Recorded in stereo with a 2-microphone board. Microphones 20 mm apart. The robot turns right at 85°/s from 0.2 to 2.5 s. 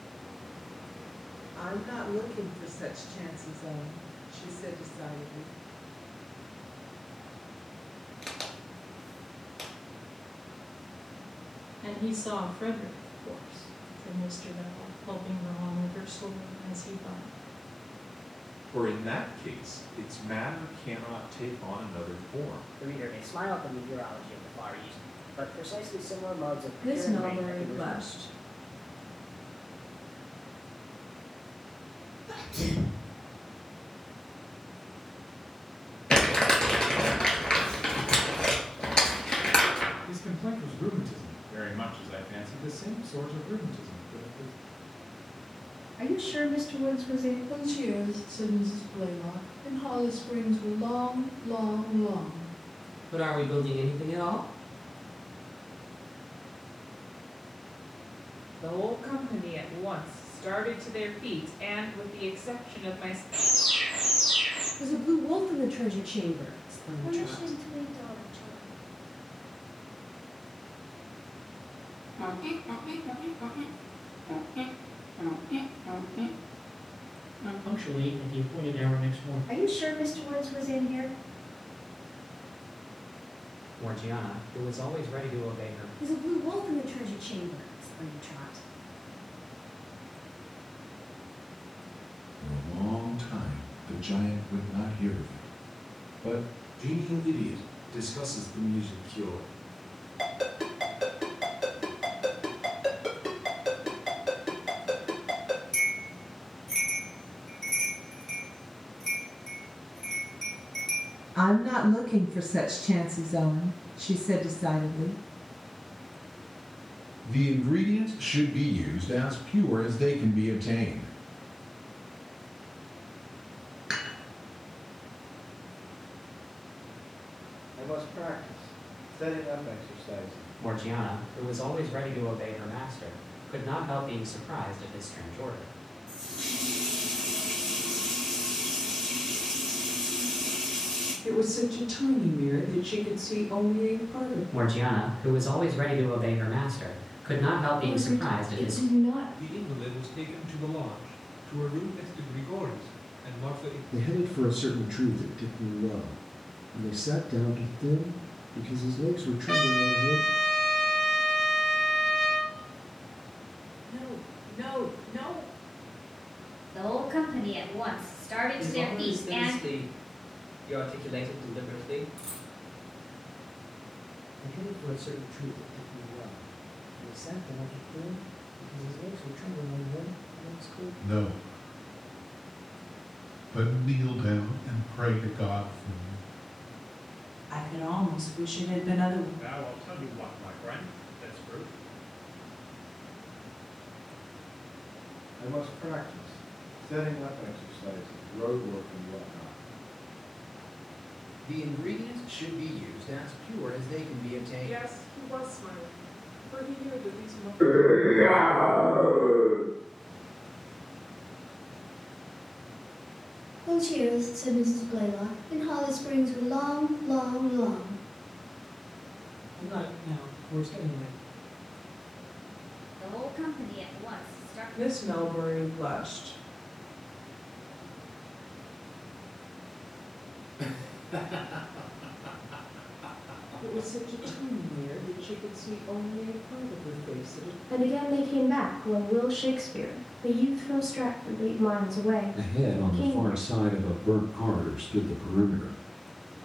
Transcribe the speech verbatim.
I'm not looking for such chances, Ellen, she said decidedly. And he saw Frederick, of course, from Mister Bell, helping her on with her sword as he thought. For in that case, its matter cannot take on another form. The reader may smile at the meteorology of the Far East, but precisely similar modes of Miss Melbury blushed. His complaint was rheumatism, very much as I fancy the same sort of rheumatism. Are you sure Mister Woods was able? Well, she is, said Missus Blaylock, and Holly Springs were long, long, long. But are we building anything at all? The whole company at once started to their feet, and with the exception of my... There's a blue wolf in the treasure chamber, explained the child. Punctually at the appointed hour next morning. Are you sure Mister Woods was in here? Morgiana, who was always ready to obey her. There's a blue wolf in the treasure chamber, explained Trot. For a long time, the giant would not hear of it. But Genial Idiot discusses the music cure. I'm not looking for such chances, Owen, she said decidedly. The ingredients should be used as pure as they can be obtained. I must practice. Setting up exercises. Morgiana, who was always ready to obey her master, could not help being surprised at this strange order. It was such a tiny mirror that she could see only a part of it. Morgiana, who was always ready to obey her master, could not help being surprised at this. It did not. The invalid was taken to the lodge, to a room next to Grigori's, and Martha... They headed for a certain tree that Dick knew well, and they sat down to think because his legs were trembling on his head. No, no, no! The whole company at once started to their feet and... You articulated deliberately. I headed for a certain truth that took me well. And I sat down to think because his legs were trembling on his head and it was cold. No. But kneel down and pray to God for me. I could almost wish it had been otherwise. Now I'll tell you what, my friend. That's true. I must practice. Setting up exercises, road work and whatnot. The ingredients should be used as pure as they can be obtained. Yes, he was smiling, for he knew that these were... Oh, cheers, said Missus Blaylock, and Holly Springs were long, long, long. I'm not now, we're getting there. The whole company at once started... Miss Melbury blushed. It was such a tiny mirror that she could see only a part of her face. And again they came back, while Will Shakespeare, the youth from Stratford, eight miles away. Ahead, on the far side of a burnt corridor, stood the perimeter.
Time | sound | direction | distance
1.6 | a woman speaking | 30° left (ahead or behind) | 1.2 m
8.2 | a crack | 10° left (ahead or behind) | 0.6 m
11.8 | a woman speaking | 15° left (ahead or behind) | 1.6 m
18.7 | a man speaking | 25° left (ahead or behind) | 1.4 m
22.8 | a man speaking | 10° left (ahead or behind) | 1.4 m
26.8 | a woman speaking | 20° right (ahead or behind) | 1.2 m
32.3 | a sneeze | 5° left (ahead or behind) | 1.5 m
36.1 | crumpling | 45° left (ahead or behind) | 0.8 m
40.1 | a man speaking | 5° right (ahead or behind) | 1.5 m
46.0 | a woman speaking | 25° right (ahead or behind) | 1.8 m
47.5 | a woman speaking | 45° left (ahead or behind) | 1.7 m
53.1 | a man speaking | 25° right (ahead or behind) | 1.2 m
58.6 | a woman speaking | 20° left (ahead or behind) | 1.6 m
63.3 | an alarm | 20° right (ahead or behind) | 1.5 m
64.8 | a woman speaking | 15° right (ahead or behind) | 1.1 m
67.0 | a woman speaking | 35° left (ahead or behind) | 1.8 m
72.2 | a squeak | 60° left (ahead or behind) | 0.8 m
77.6 | a man speaking | 5° right (ahead or behind) | 1.2 m
79.5 | a woman speaking | 20° left (ahead or behind) | 1.7 m
83.8 | a man speaking | centre (ahead or behind) | 1.7 m
86.0 | a woman speaking | 20° left (ahead or behind) | 1.4 m
92.4 | a man speaking | 20° right (ahead or behind) | 1.1 m
96.8 | a man speaking | 5° left (ahead or behind) | 1.1 m
100.2 | a ringtone | centre (ahead or behind) | 1.2 m
105.7 | a bell | 20° left (ahead or behind) | 0.9 m
111.3 | a woman speaking | 40° right (ahead or behind) | 1.6 m
117.2 | a man speaking | 5° left (ahead or behind) | 1.5 m
123.9 | dishes clattering | 30° right (ahead or behind) | 1.0 m
127.8 | a man speaking | 20° right (ahead or behind) | 1.7 m
130.6 | a man speaking | 5° left (ahead or behind) | 1.3 m
136.1 | a running tap | 65° left (ahead or behind) | 1.8 m
141.2 | a woman speaking | centre (ahead or behind) | 1.9 m
144.5 | a man speaking | 10° right (ahead or behind) | 1.1 m
147.8 | a woman speaking | 15° left (ahead or behind) | 1.2 m
149.4 | a man speaking | 25° left (ahead or behind) | 1.4 m
153.9 | a man speaking | 25° right (ahead or behind) | 1.6 m
159.5 | a trumpet | 20° left (ahead or behind) | 0.7 m
163.9 | a woman speaking | 20° left (ahead or behind) | 1.8 m
166.7 | a woman speaking | 15° left (ahead or behind) | 1.8 m
168.6 | a man speaking | 10° right (ahead or behind) | 1.5 m
172.2 | a dropped coin | 20° left (ahead or behind) | 1.7 m
174.4 | a man speaking | 15° left (ahead or behind) | 1.1 m
181.0 | a man speaking | 35° left (ahead or behind) | 1.9 m
187.5 | a woman speaking | 15° left (ahead or behind) | 1.6 m
189.4 | a man speaking | 15° left (ahead or behind) | 1.3 m
195.4 | a man speaking | 20° left (ahead or behind) | 1.3 m
201.4 | a man speaking | 15° right (ahead or behind) | 1.2 m
204.7 | a woman speaking | 10° left (ahead or behind) | 1.2 m
207.6 | a scream | 30° left (ahead or behind) | 1.5 m
213.7 | a woman speaking | 10° right (ahead or behind) | 1.4 m
219.6 | a man speaking | 20° right (ahead or behind) | 2.0 m
223.0 | a woman speaking | centre (ahead or behind) | 1.5 m
224.7 | a woman speaking | 30° left (ahead or behind) | 1.3 m
230.6 | laughter | 30° right (ahead or behind) | 1.5 m
233.6 | a woman speaking | 25° right (ahead or behind) | 1.7 m
237.7 | a woman speaking | centre (ahead or behind) | 1.4 m
242.3 | a man speaking | 35° right (ahead or behind) | 1.3 m